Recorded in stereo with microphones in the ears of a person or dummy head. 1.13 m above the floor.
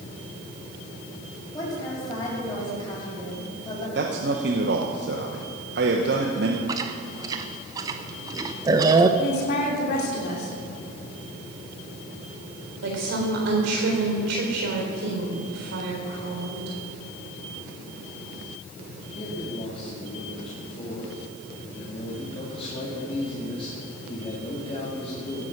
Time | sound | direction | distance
1.5 | a woman speaking | 25° left (ahead or behind) | 6 m
4.0 | a man speaking | 55° right (ahead or behind) | 1.0 m
6.7 | chewing | 20° right (ahead or behind) | 0.6 m
9.2 | a woman speaking | 60° left (ahead or behind) | 3 m
12.8 | a woman speaking | 65° right (ahead or behind) | 3.5 m
19.1 | a man speaking | 30° left (ahead or behind) | 2.5 m